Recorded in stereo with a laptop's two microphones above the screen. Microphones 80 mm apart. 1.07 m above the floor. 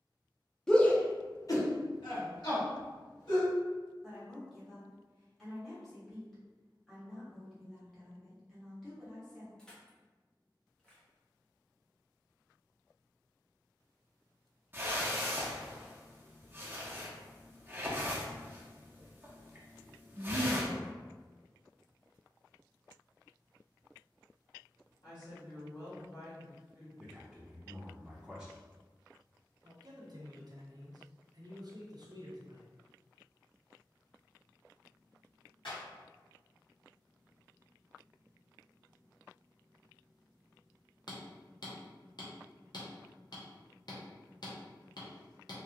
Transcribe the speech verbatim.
But I won't give up, and I never say beat. I'm not going to be left out of it, and I'll do what I said. I said you're well provided with food. The captain ignored my question. I'll give them to me, Lieutenant Haynes, and you'll sweet the sweeter tonight.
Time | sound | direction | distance
0.7 | a shout | 10° left (ahead or behind) | 0.7 m
4.0 | a woman speaking | centre (ahead or behind) | 1.3 m
9.6 | crushing | 10° left (ahead or behind) | 0.8 m
14.7 | a whoosh | 25° right (ahead or behind) | 0.6 m
20.2 | a woman speaking | 65° right (ahead or behind) | 1.2 m
25.0 | a woman speaking | 65° left (ahead or behind) | 1.8 m
27.0 | a man speaking | centre (ahead or behind) | 0.6 m
29.6 | a man speaking | 55° right (ahead or behind) | 0.6 m
35.6 | a clap | 80° left | 1.8 m
41.1 | hammering | 60° left (ahead or behind) | 0.6 m